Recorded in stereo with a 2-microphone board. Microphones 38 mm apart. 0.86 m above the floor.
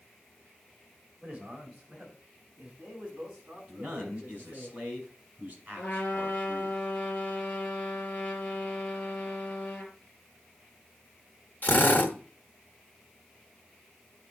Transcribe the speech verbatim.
But his arms, well, if they was both stopped... None is a slave whose acts are free.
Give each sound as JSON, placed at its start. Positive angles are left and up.
{"t": 1.2, "sound": "a man speaking", "side_deg": -25, "distance_m": 3.5}
{"t": 3.7, "sound": "a man speaking", "side_deg": -35, "distance_m": 6.0}
{"t": 5.8, "sound": "a trumpet", "side_deg": 25, "distance_m": 3.0}
{"t": 11.6, "sound": "a drill", "side_deg": 55, "distance_m": 1.2}